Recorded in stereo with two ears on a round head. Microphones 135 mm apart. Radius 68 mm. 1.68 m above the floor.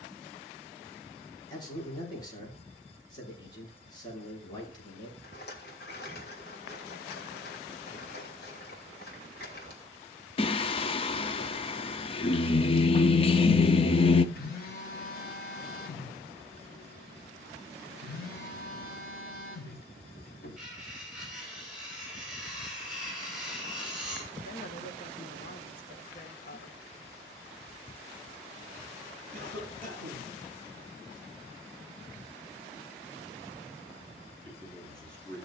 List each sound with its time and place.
1.5 s a man speaking: 30° left (ahead or behind), 6 m
5.2 s a rattle: 80° left, 3 m
10.4 s singing: 40° left (ahead or behind), 0.7 m
14.3 s a phone buzzing: 70° left (ahead or behind), 4.5 m
20.6 s cutlery clinking: 5° right (ahead or behind), 5.5 m
24.4 s a woman speaking: 60° left (ahead or behind), 1.8 m
29.3 s a cough: 15° left (ahead or behind), 7.5 m
34.4 s a man speaking: 10° left (ahead or behind), 7.5 m